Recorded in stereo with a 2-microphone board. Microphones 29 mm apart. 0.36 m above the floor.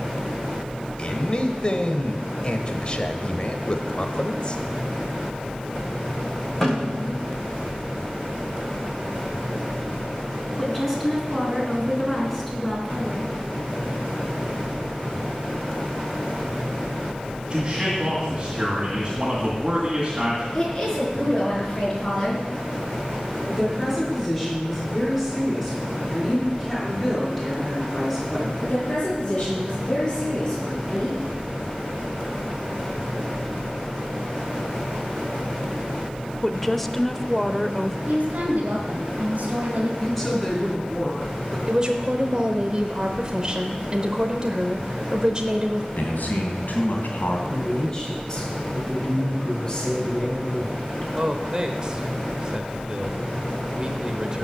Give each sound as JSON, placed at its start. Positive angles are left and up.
{"t": 1.0, "sound": "a man speaking", "side_deg": 35, "distance_m": 1.2}
{"t": 6.6, "sound": "a snare drum", "side_deg": 0, "distance_m": 5.0}
{"t": 10.6, "sound": "a woman speaking", "side_deg": 5, "distance_m": 3.5}
{"t": 17.5, "sound": "a man speaking", "side_deg": -20, "distance_m": 2.5}
{"t": 20.5, "sound": "a woman speaking", "side_deg": 25, "distance_m": 5.0}
{"t": 23.5, "sound": "a woman speaking", "side_deg": 5, "distance_m": 5.5}
{"t": 28.6, "sound": "a woman speaking", "side_deg": 25, "distance_m": 7.0}
{"t": 36.4, "sound": "a woman speaking", "side_deg": 5, "distance_m": 0.8}
{"t": 38.1, "sound": "a woman speaking", "side_deg": -50, "distance_m": 2.0}
{"t": 40.0, "sound": "a woman speaking", "side_deg": 5, "distance_m": 4.0}
{"t": 41.7, "sound": "a woman speaking", "side_deg": -30, "distance_m": 0.9}
{"t": 46.0, "sound": "a man speaking", "side_deg": 65, "distance_m": 3.0}
{"t": 47.5, "sound": "a man speaking", "side_deg": 20, "distance_m": 3.5}
{"t": 51.1, "sound": "a man speaking", "side_deg": -25, "distance_m": 1.0}